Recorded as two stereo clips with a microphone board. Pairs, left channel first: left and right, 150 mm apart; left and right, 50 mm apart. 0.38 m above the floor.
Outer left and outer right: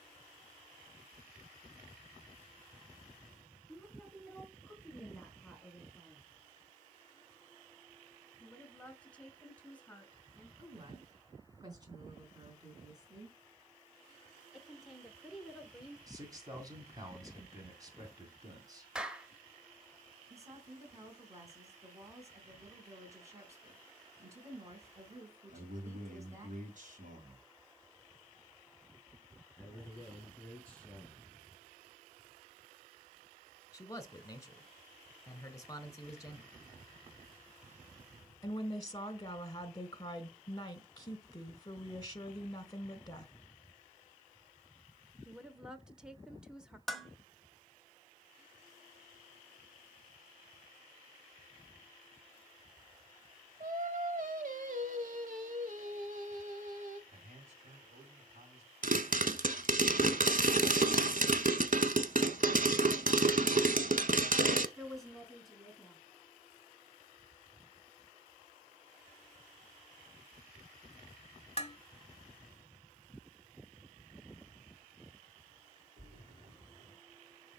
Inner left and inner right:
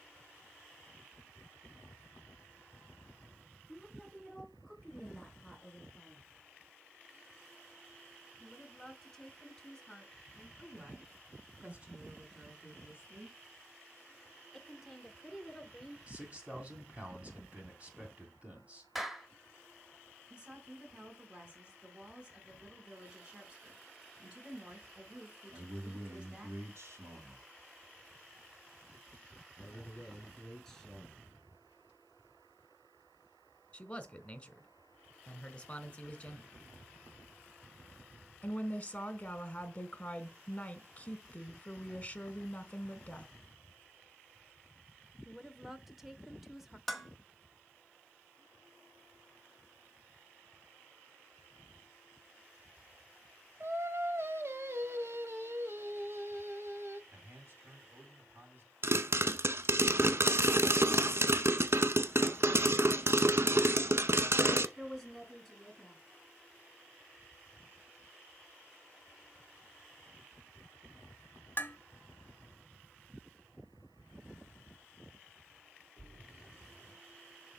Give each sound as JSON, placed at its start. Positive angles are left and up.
{"t": 3.7, "sound": "a woman speaking", "side_deg": 0, "distance_m": 5.5}
{"t": 8.4, "sound": "a woman speaking", "side_deg": 10, "distance_m": 2.5}
{"t": 10.6, "sound": "a woman speaking", "side_deg": -25, "distance_m": 3.5}
{"t": 14.5, "sound": "a woman speaking", "side_deg": 0, "distance_m": 1.3}
{"t": 16.1, "sound": "a man speaking", "side_deg": -25, "distance_m": 3.0}
{"t": 18.9, "sound": "a clap", "side_deg": -5, "distance_m": 1.0}
{"t": 20.3, "sound": "a woman speaking", "side_deg": -20, "distance_m": 4.0}
{"t": 25.5, "sound": "a man speaking", "side_deg": -60, "distance_m": 2.5}
{"t": 29.6, "sound": "a man speaking", "side_deg": 5, "distance_m": 5.0}
{"t": 33.7, "sound": "a man speaking", "side_deg": 20, "distance_m": 1.6}
{"t": 38.4, "sound": "a woman speaking", "side_deg": 25, "distance_m": 1.3}
{"t": 45.2, "sound": "a woman speaking", "side_deg": -5, "distance_m": 1.0}
{"t": 46.9, "sound": "dishes clattering", "side_deg": 0, "distance_m": 1.3}
{"t": 53.6, "sound": "singing", "side_deg": -60, "distance_m": 1.1}
{"t": 57.1, "sound": "a man speaking", "side_deg": -45, "distance_m": 3.0}
{"t": 58.8, "sound": "a pop", "side_deg": -60, "distance_m": 0.7}
{"t": 64.8, "sound": "a woman speaking", "side_deg": 0, "distance_m": 4.5}
{"t": 71.6, "sound": "dishes clattering", "side_deg": 40, "distance_m": 0.8}
{"t": 76.0, "sound": "a splash", "side_deg": -60, "distance_m": 2.5}